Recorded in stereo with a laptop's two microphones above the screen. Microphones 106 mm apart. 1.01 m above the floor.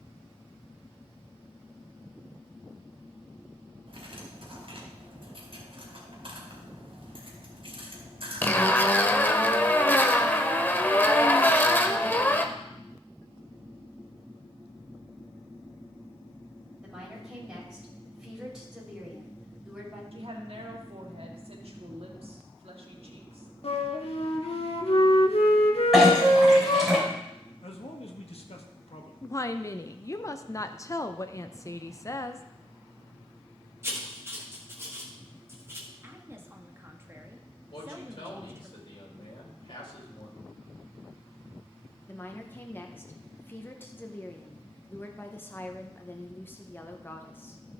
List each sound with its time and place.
3.9 s cutlery clinking: 60° right (ahead or behind), 3 m
8.4 s a zipper: 20° left (ahead or behind), 0.7 m
16.8 s a woman speaking: 5° right (ahead or behind), 4.5 m
20.1 s a woman speaking: 65° right (ahead or behind), 1.6 m
23.6 s a flute: 70° left (ahead or behind), 1.0 m
25.9 s a clink: 5° right (ahead or behind), 3.5 m
27.6 s a man speaking: 70° left (ahead or behind), 1.5 m
29.2 s a woman speaking: 30° left (ahead or behind), 0.5 m
33.8 s writing: 25° right (ahead or behind), 1.5 m
36.0 s a woman speaking: 25° right (ahead or behind), 1.5 m
37.7 s a man speaking: 50° left (ahead or behind), 4 m
42.1 s a woman speaking: 20° left (ahead or behind), 0.9 m